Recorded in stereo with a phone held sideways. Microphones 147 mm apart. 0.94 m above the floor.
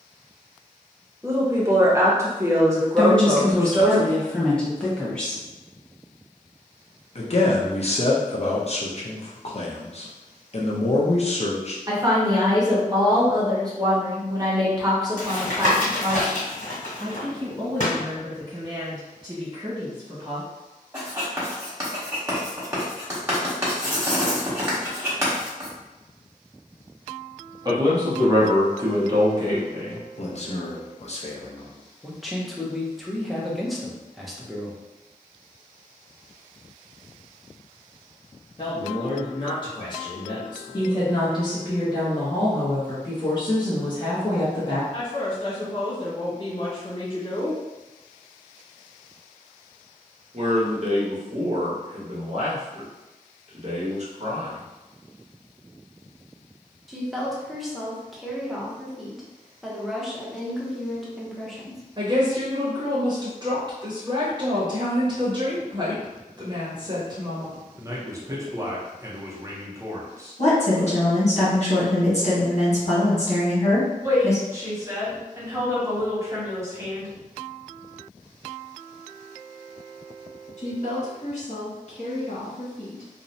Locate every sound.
1.2 s a woman speaking: 20° right (ahead or behind), 0.8 m
3.0 s a woman speaking: 5° left (ahead or behind), 1.0 m
7.2 s a man speaking: 45° left (ahead or behind), 0.5 m
11.9 s a woman speaking: 25° right (ahead or behind), 0.8 m
15.2 s tapping: 60° left (ahead or behind), 1.4 m
17.0 s a woman speaking: 30° right (ahead or behind), 1.4 m
20.9 s writing: 20° right (ahead or behind), 1.0 m
27.6 s a man speaking: 30° right (ahead or behind), 0.9 m
30.2 s a man speaking: 50° left (ahead or behind), 0.6 m
32.0 s a man speaking: centre (ahead or behind), 0.5 m
38.6 s a man speaking: 35° left (ahead or behind), 0.7 m
40.7 s a woman speaking: 30° left (ahead or behind), 0.7 m
44.9 s a woman speaking: 35° left (ahead or behind), 1.3 m
50.3 s a man speaking: 50° right (ahead or behind), 0.9 m
56.9 s a woman speaking: centre (ahead or behind), 0.7 m
62.0 s a woman speaking: 30° right (ahead or behind), 0.7 m
67.8 s a man speaking: 20° right (ahead or behind), 0.5 m
70.4 s a woman speaking: 50° left (ahead or behind), 1.2 m
74.0 s a woman speaking: 20° right (ahead or behind), 1.0 m
80.6 s a woman speaking: 55° left (ahead or behind), 1.4 m